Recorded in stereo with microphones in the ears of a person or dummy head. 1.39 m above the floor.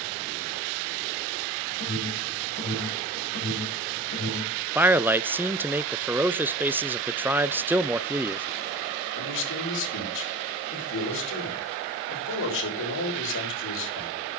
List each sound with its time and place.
1.8 s an alarm: 45° left (ahead or behind), 5 m
4.8 s a man speaking: 5° right (ahead or behind), 0.6 m
9.1 s a man speaking: 65° left (ahead or behind), 6.5 m